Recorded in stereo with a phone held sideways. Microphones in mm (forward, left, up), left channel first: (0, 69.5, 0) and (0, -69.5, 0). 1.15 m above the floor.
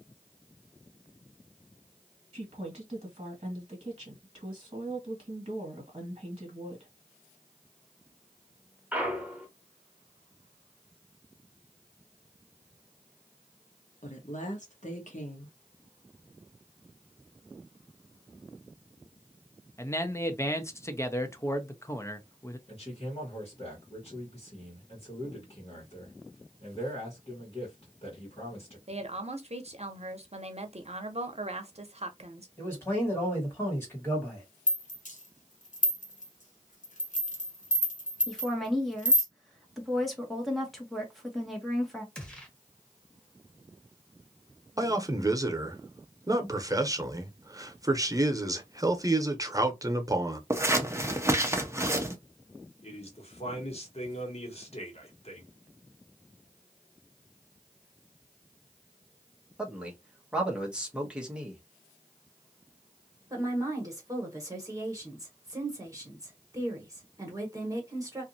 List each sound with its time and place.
2.3 s a woman speaking: 40° right (ahead or behind), 1.6 m
8.9 s a clunk: 10° right (ahead or behind), 0.6 m
14.0 s a woman speaking: 60° left (ahead or behind), 0.8 m
19.8 s a man speaking: 20° left (ahead or behind), 0.5 m
22.7 s a man speaking: 35° left (ahead or behind), 1.4 m
28.9 s a woman speaking: 50° right (ahead or behind), 0.6 m
32.6 s a man speaking: 15° left (ahead or behind), 1.9 m
34.7 s a rattle: 65° left (ahead or behind), 0.8 m
38.3 s a woman speaking: centre (ahead or behind), 1.1 m
42.1 s a gunshot: 5° left (ahead or behind), 1.1 m
44.8 s a man speaking: 25° right (ahead or behind), 0.6 m
50.5 s scissors: 20° right (ahead or behind), 0.6 m
52.8 s a man speaking: 45° left (ahead or behind), 1.3 m
59.6 s a man speaking: 5° right (ahead or behind), 0.9 m
63.3 s a woman speaking: 25° right (ahead or behind), 1.4 m